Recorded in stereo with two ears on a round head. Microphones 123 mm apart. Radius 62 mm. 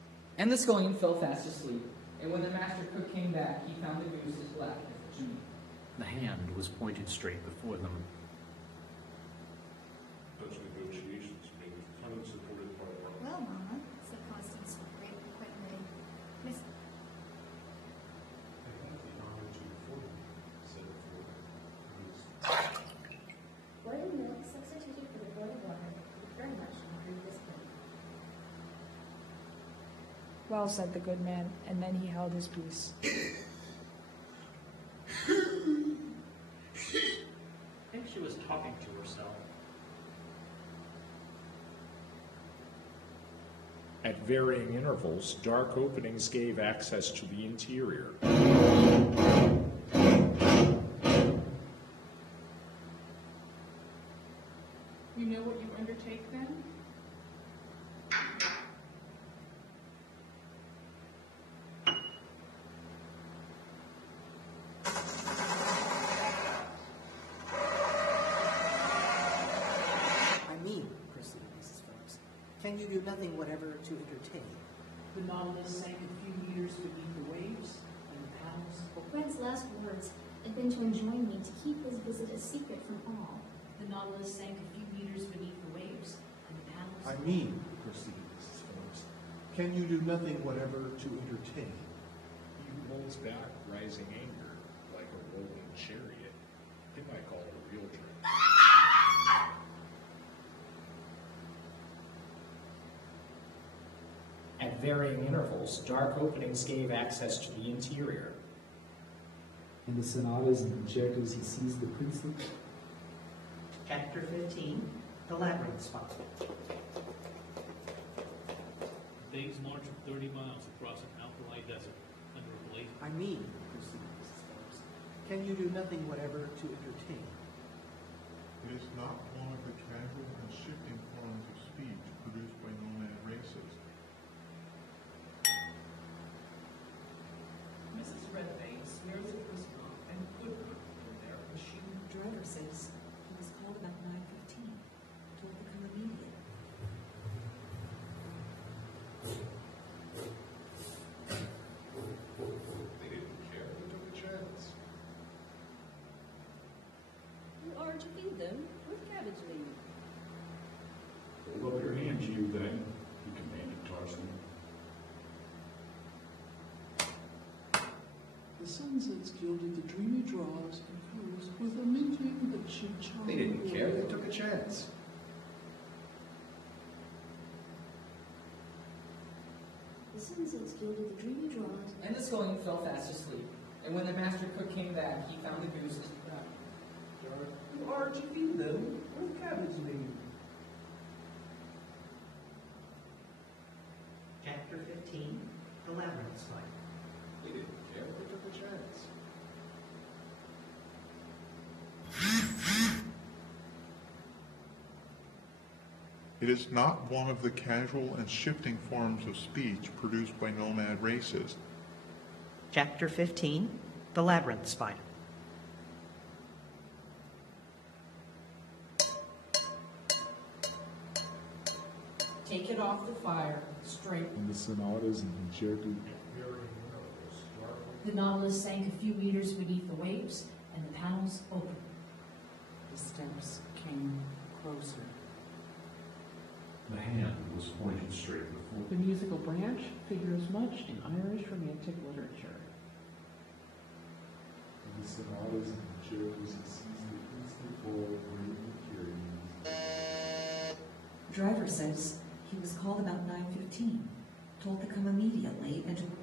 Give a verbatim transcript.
And the scullion fell fast asleep, and when the master cook came back, he found the goose as black as the chimney. The hand was pointed straight before them. Those negotiations made with Clement supported by Mark. Well, Mama, said Constance quickly. Miss... I have the honor to inform you, said the fool. Boiling milk substituted for the boiled water would very much improve this point. Well, said the good man, and then he held his peace. I think she was talking to herself. At varying intervals, dark openings gave access to the interior. You know what you undertake then? Can you do nothing whatever to entertain? The Nautilus sank a few meters beneath the waves, and the paddles... Brent's last words had been to enjoin me to keep his visit a secret from all. The Nautilus sank a few meters beneath the waves, and the paddles... I mean, proceeded Missus Phillips, can you do nothing whatever to entertain? He holds back rising anger like a rolling chariot. They might call it a real trick. At varying intervals, dark openings gave access to the interior. In the sonatas and concertos, he sees the princely. Chapter fifteen, The Labyrinth Spot. A day's march of thirty miles across an alkali desert under a blaze. I mean, proceeded Missus Phillips, can you do nothing whatever to entertain? It is not one of the casual and shifting forms of speech produced by nomad races. Missus Redbane smears a whisper and put her in their machine. The driver says he was called about nine fifteen. Told to come immediately. They didn't care. They took a chance. You are to feed them with cabbage leaf. Hold up your hands, you then, he commanded Tarzan. The sunsets gilded the dreamy draws and coves with a minting that should charm. They didn't care, they took a chance. The sunsets gilded the dreamy draws. And the scullion fell fast asleep. And when the master cook came back, he found the goose as brown. You are to feed them with cabbage leaf. Chapter fifteen, The Labyrinth Spot. They didn't care, they took a chance. It is not one of the casual and shifting forms of speech produced by nomad races. Chapter fifteen, The Labyrinth Spider. Take it off the fire, straight. In the sonatas and concertos. The Nautilus sank a few meters beneath the waves, and the panels opened. The steps came closer. The hand was pointed straight before. The musical branch figures much in Irish Romantic literature. In the sonatas and concertos, he sees the princely fall of great Mercurians. The driver says he was called about nine fifteen, told to come immediately and to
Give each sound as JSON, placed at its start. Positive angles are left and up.
{"t": 0.4, "sound": "a man speaking", "side_deg": 0, "distance_m": 0.5}
{"t": 6.0, "sound": "a man speaking", "side_deg": -15, "distance_m": 0.8}
{"t": 10.4, "sound": "a man speaking", "side_deg": -75, "distance_m": 3.0}
{"t": 13.2, "sound": "a woman speaking", "side_deg": 25, "distance_m": 1.4}
{"t": 18.6, "sound": "a man speaking", "side_deg": -40, "distance_m": 4.0}
{"t": 22.4, "sound": "a splash", "side_deg": -25, "distance_m": 0.7}
{"t": 23.8, "sound": "a woman speaking", "side_deg": -35, "distance_m": 3.0}
{"t": 30.5, "sound": "a woman speaking", "side_deg": -10, "distance_m": 0.5}
{"t": 33.0, "sound": "a gasp", "side_deg": -70, "distance_m": 1.9}
{"t": 37.9, "sound": "a man speaking", "side_deg": -70, "distance_m": 2.5}
{"t": 44.0, "sound": "a man speaking", "side_deg": 50, "distance_m": 0.6}
{"t": 48.2, "sound": "a drill", "side_deg": -10, "distance_m": 1.6}
{"t": 55.1, "sound": "a woman speaking", "side_deg": -80, "distance_m": 2.5}
{"t": 58.1, "sound": "a clap", "side_deg": -50, "distance_m": 5.0}
{"t": 61.9, "sound": "a piano", "side_deg": -70, "distance_m": 0.6}
{"t": 64.8, "sound": "sawing", "side_deg": 25, "distance_m": 1.5}
{"t": 70.5, "sound": "a man speaking", "side_deg": 25, "distance_m": 0.8}
{"t": 75.1, "sound": "a woman speaking", "side_deg": -35, "distance_m": 1.6}
{"t": 79.1, "sound": "a woman speaking", "side_deg": -35, "distance_m": 3.5}
{"t": 83.8, "sound": "a woman speaking", "side_deg": 5, "distance_m": 6.0}
{"t": 87.0, "sound": "a man speaking", "side_deg": -50, "distance_m": 1.0}
{"t": 92.6, "sound": "a man speaking", "side_deg": 80, "distance_m": 1.3}
{"t": 98.2, "sound": "a scream", "side_deg": 40, "distance_m": 3.5}
{"t": 104.6, "sound": "a man speaking", "side_deg": 50, "distance_m": 2.0}
{"t": 109.9, "sound": "a man speaking", "side_deg": 45, "distance_m": 1.8}
{"t": 112.4, "sound": "a microwave", "side_deg": -70, "distance_m": 3.0}
{"t": 113.9, "sound": "a man speaking", "side_deg": 5, "distance_m": 5.5}
{"t": 116.1, "sound": "running footsteps", "side_deg": -20, "distance_m": 2.0}
{"t": 119.2, "sound": "a man speaking", "side_deg": 55, "distance_m": 1.6}
{"t": 123.0, "sound": "a man speaking", "side_deg": -10, "distance_m": 0.8}
{"t": 128.6, "sound": "a man speaking", "side_deg": -75, "distance_m": 2.5}
{"t": 135.4, "sound": "a clink", "side_deg": 60, "distance_m": 0.5}
{"t": 137.9, "sound": "a woman speaking", "side_deg": 80, "distance_m": 4.0}
{"t": 142.1, "sound": "a woman speaking", "side_deg": 85, "distance_m": 3.0}
{"t": 146.5, "sound": "writing", "side_deg": -20, "distance_m": 6.0}
{"t": 153.0, "sound": "a man speaking", "side_deg": 80, "distance_m": 3.0}
{"t": 157.6, "sound": "a woman speaking", "side_deg": -35, "distance_m": 1.0}
{"t": 161.5, "sound": "a man speaking", "side_deg": -10, "distance_m": 2.5}
{"t": 167.0, "sound": "a clap", "side_deg": -60, "distance_m": 1.2}
{"t": 168.6, "sound": "a woman speaking", "side_deg": -40, "distance_m": 1.8}
{"t": 173.3, "sound": "a man speaking", "side_deg": -60, "distance_m": 1.5}
{"t": 180.1, "sound": "a woman speaking", "side_deg": 20, "distance_m": 3.0}
{"t": 182.0, "sound": "a man speaking", "side_deg": -35, "distance_m": 4.5}
{"t": 186.2, "sound": "a man speaking", "side_deg": -45, "distance_m": 2.5}
{"t": 187.7, "sound": "a woman speaking", "side_deg": -20, "distance_m": 4.0}
{"t": 194.4, "sound": "a man speaking", "side_deg": -80, "distance_m": 4.5}
{"t": 197.4, "sound": "a man speaking", "side_deg": -45, "distance_m": 1.9}
{"t": 202.0, "sound": "a phone buzzing", "side_deg": 0, "distance_m": 0.7}
{"t": 206.4, "sound": "a man speaking", "side_deg": 55, "distance_m": 0.5}
{"t": 212.7, "sound": "a man speaking", "side_deg": -5, "distance_m": 0.5}
{"t": 219.0, "sound": "dishes clattering", "side_deg": 70, "distance_m": 1.1}
{"t": 222.5, "sound": "a woman speaking", "side_deg": -40, "distance_m": 2.5}
{"t": 224.3, "sound": "a man speaking", "side_deg": 30, "distance_m": 0.5}
{"t": 226.1, "sound": "a man speaking", "side_deg": -80, "distance_m": 4.0}
{"t": 228.0, "sound": "a woman speaking", "side_deg": -30, "distance_m": 5.5}
{"t": 232.9, "sound": "a woman speaking", "side_deg": 25, "distance_m": 1.3}
{"t": 236.9, "sound": "a man speaking", "side_deg": -40, "distance_m": 4.5}
{"t": 238.9, "sound": "a woman speaking", "side_deg": 10, "distance_m": 0.9}
{"t": 244.8, "sound": "a man speaking", "side_deg": -5, "distance_m": 2.5}
{"t": 249.6, "sound": "a buzzer", "side_deg": -45, "distance_m": 0.7}
{"t": 251.3, "sound": "a woman speaking", "side_deg": 10, "distance_m": 4.5}